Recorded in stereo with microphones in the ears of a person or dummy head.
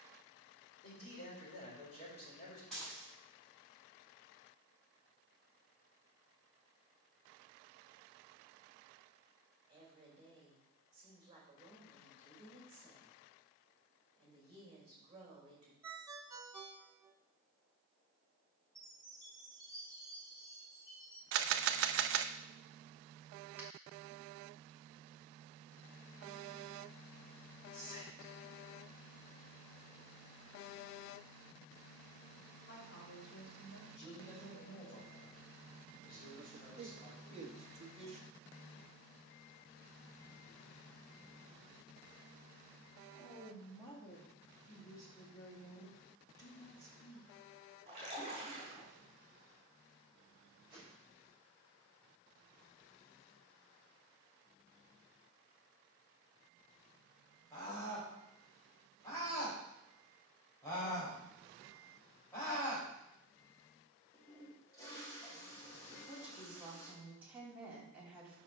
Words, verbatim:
Indeed, after them, but Jefferson never... Every day seems like a wonder completing itself, and the years grow into... This part is tradition. Oh, mother, he whispered very low, do not speak. Ah! Ah! Ah! Ah! The Portuguese lost only ten men and had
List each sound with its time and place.
0.8 s a man speaking: 35° left (ahead or behind), 4.5 m
2.7 s dishes clattering: centre (ahead or behind), 6 m
9.7 s a woman speaking: 25° right (ahead or behind), 5 m
15.8 s a ringtone: 10° right (ahead or behind), 1.7 m
18.8 s a chime: 20° left (ahead or behind), 2.5 m
21.3 s a camera shutter: 65° right (ahead or behind), 0.6 m
23.6 s a finger snap: 10° right (ahead or behind), 1.7 m
27.7 s whispering: 25° left (ahead or behind), 3.5 m
32.7 s a woman speaking: 50° left (ahead or behind), 3.5 m
34.0 s a man speaking: 20° left (ahead or behind), 5 m
36.4 s a man speaking: 35° right (ahead or behind), 1.3 m
43.1 s a woman speaking: 20° left (ahead or behind), 2.5 m
47.9 s a splash: 35° right (ahead or behind), 5 m
50.7 s a whoosh: 25° right (ahead or behind), 4.5 m
57.5 s a scream: 15° left (ahead or behind), 4.5 m
64.1 s a toilet flushing: 15° left (ahead or behind), 2.5 m
65.9 s a woman speaking: 10° right (ahead or behind), 3 m